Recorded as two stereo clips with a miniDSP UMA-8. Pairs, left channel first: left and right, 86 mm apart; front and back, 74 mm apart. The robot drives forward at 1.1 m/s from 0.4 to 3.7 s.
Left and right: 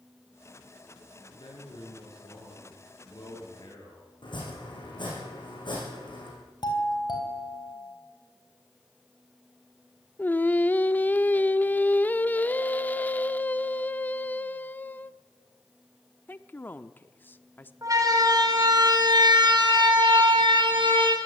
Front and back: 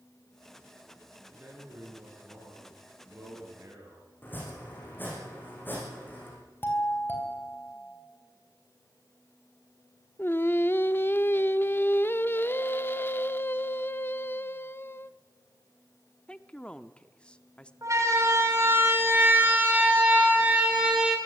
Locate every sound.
1.3 s a man speaking: 115° left, 9 m; by 5.2 s 130° left, 10.5 m
4.2 s chopping: 65° left, 7.5 m
6.6 s a doorbell: 60° left, 4 m
10.2 s singing: 35° left, 0.6 m
16.3 s a woman speaking: 60° left, 0.7 m
17.8 s a siren: 140° right, 4 m; by 21.2 s 100° right, 5 m